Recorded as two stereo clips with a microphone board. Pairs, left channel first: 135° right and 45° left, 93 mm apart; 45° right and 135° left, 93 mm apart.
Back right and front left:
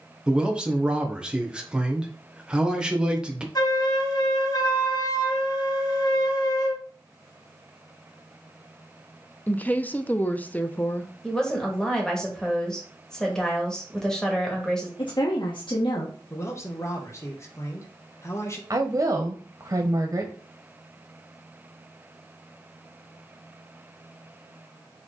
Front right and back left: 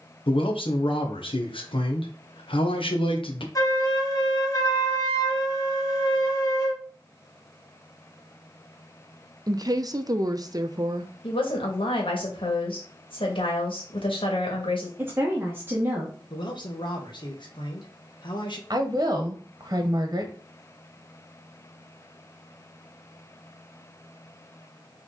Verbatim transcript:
"The whelps and robbers!" he exclaimed. "How I should like to get—" In case of the worst, therefore... "He wasn't alive, I suppose," said Giles, with a shudder on Grace's... "It's very nice to know." "The whelps and robbers!" he exclaimed. "How I should—" "I will!" cried Margaret.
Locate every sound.
0.3 s a man speaking: 35° right, 1.3 m
3.5 s a flute: 90° right, 1.5 m
9.5 s a woman speaking: 160° left, 0.8 m
11.2 s a woman speaking: 50° right, 2.5 m
15.0 s a woman speaking: 160° right, 1.5 m
16.3 s a man speaking: 75° right, 1.7 m
18.7 s a woman speaking: 90° left, 1.1 m